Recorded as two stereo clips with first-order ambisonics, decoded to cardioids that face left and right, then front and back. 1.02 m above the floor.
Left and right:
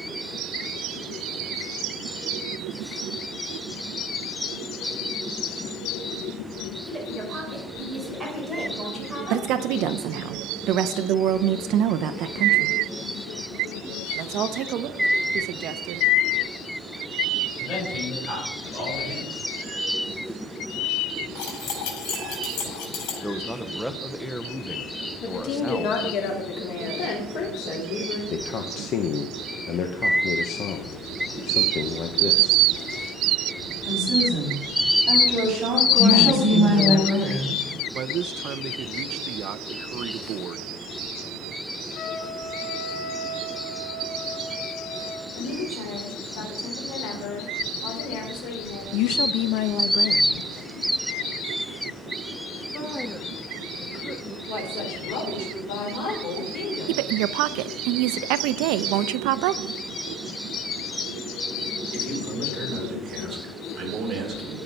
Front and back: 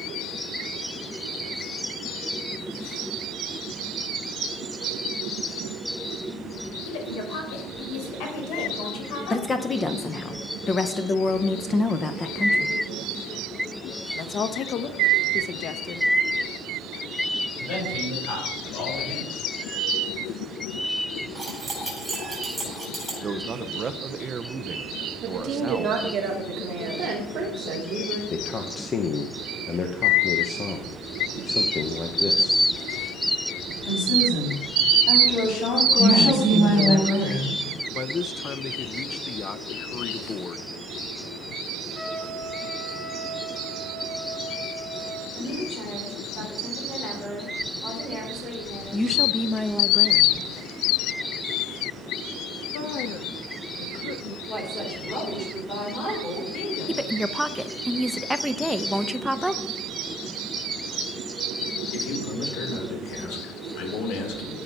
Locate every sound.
6.8 s a woman speaking: 5° left, 4.5 m
9.3 s a woman speaking: 70° right, 0.6 m
14.2 s a woman speaking: 55° right, 1.0 m
17.6 s a man speaking: 20° left, 7 m
21.4 s cutlery clinking: 95° left, 5.5 m
23.2 s a man speaking: straight behind, 0.6 m
25.2 s a woman speaking: 125° left, 2.5 m
26.8 s a woman speaking: 130° left, 2.5 m
28.3 s a man speaking: 60° left, 0.9 m
33.9 s a woman speaking: 30° right, 6.5 m
36.0 s a woman speaking: straight ahead, 8.5 m
37.9 s a man speaking: 55° right, 0.5 m
42.0 s a trumpet: 65° left, 1.5 m
45.3 s a woman speaking: 75° left, 3.5 m
48.9 s a woman speaking: 85° left, 0.7 m
52.7 s a woman speaking: 20° left, 1.1 m
54.5 s a woman speaking: 65° left, 4.5 m
56.9 s a woman speaking: 95° right, 0.5 m
61.9 s a man speaking: 25° right, 3.5 m